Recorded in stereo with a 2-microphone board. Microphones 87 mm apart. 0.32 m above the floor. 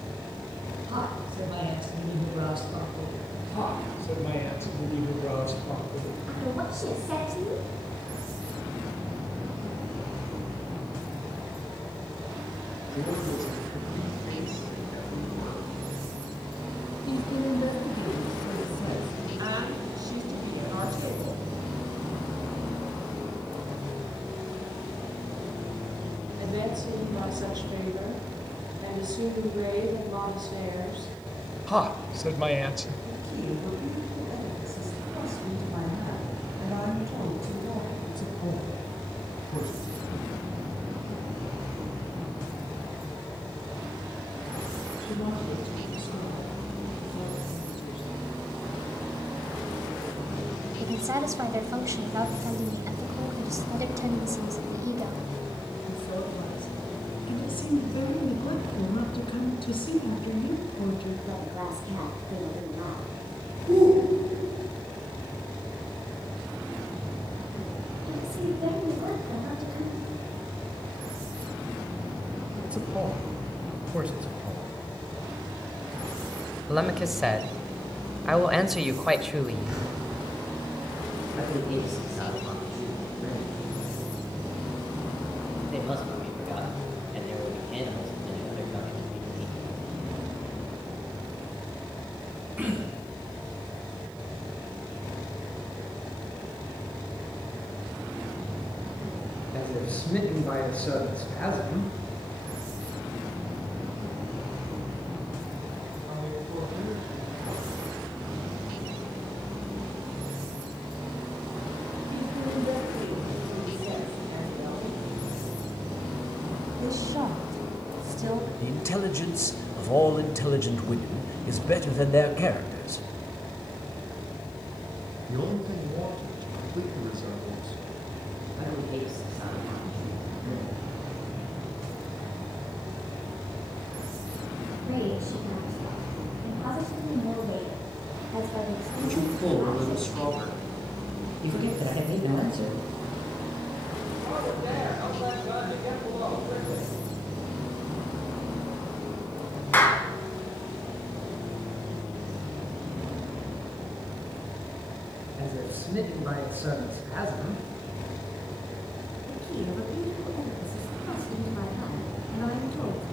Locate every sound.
0.9 s a man speaking: 70° right (ahead or behind), 4 m
3.5 s a man speaking: 25° left (ahead or behind), 5.5 m
6.3 s a woman speaking: 10° right (ahead or behind), 3 m
12.9 s a man speaking: 40° left (ahead or behind), 5.5 m
17.1 s a man speaking: 55° left (ahead or behind), 3 m
19.4 s a woman speaking: 50° right (ahead or behind), 3 m
26.4 s a woman speaking: 50° right (ahead or behind), 4.5 m
31.7 s a man speaking: 5° right (ahead or behind), 1.0 m
33.0 s a woman speaking: 35° right (ahead or behind), 7 m
38.1 s a man speaking: 60° left (ahead or behind), 1.8 m
45.0 s a woman speaking: 75° left (ahead or behind), 4 m
50.8 s a woman speaking: 40° right (ahead or behind), 1.3 m
55.9 s a woman speaking: 65° left (ahead or behind), 2.5 m
57.3 s a woman speaking: 70° left (ahead or behind), 4 m
61.3 s a woman speaking: 40° right (ahead or behind), 4.5 m
63.7 s a shout: 60° right (ahead or behind), 6.5 m
68.1 s a woman speaking: 55° right (ahead or behind), 9 m
72.6 s a man speaking: 15° right (ahead or behind), 1.4 m
76.7 s a man speaking: 5° right (ahead or behind), 1.0 m
79.7 s an explosion: 10° right (ahead or behind), 4.5 m
81.2 s a man speaking: 5° right (ahead or behind), 3.5 m
85.7 s a man speaking: 5° right (ahead or behind), 7 m
92.6 s throat clearing: 20° right (ahead or behind), 3 m
99.5 s a man speaking: 15° left (ahead or behind), 4.5 m
106.1 s a man speaking: 75° right (ahead or behind), 7 m
112.1 s a man speaking: 80° right, 8.5 m
116.8 s a woman speaking: 40° right (ahead or behind), 1.7 m
118.6 s a man speaking: 30° left (ahead or behind), 1.0 m
125.3 s a man speaking: 55° right (ahead or behind), 3.5 m
128.5 s a man speaking: 40° right (ahead or behind), 3.5 m
134.9 s a woman speaking: 35° right (ahead or behind), 5.5 m
139.0 s a man speaking: 5° left (ahead or behind), 3.5 m
141.4 s a man speaking: 65° right (ahead or behind), 5.5 m
144.2 s a woman speaking: 40° right (ahead or behind), 7 m
149.7 s a clap: 20° left (ahead or behind), 3 m
155.4 s a man speaking: 25° right (ahead or behind), 4.5 m
159.3 s a woman speaking: 20° left (ahead or behind), 3 m